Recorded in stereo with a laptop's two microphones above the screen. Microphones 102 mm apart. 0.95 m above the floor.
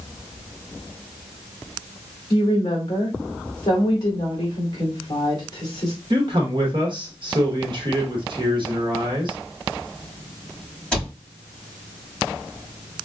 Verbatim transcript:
Do you remember? Some we did not even confide to sis- Do come with us, Sylvie entreated with tears in her eyes.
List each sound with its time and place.
2.3 s a woman speaking: 45° left (ahead or behind), 2.5 m
6.1 s a man speaking: 50° right (ahead or behind), 1.3 m
10.9 s a cupboard door: 5° left (ahead or behind), 3.5 m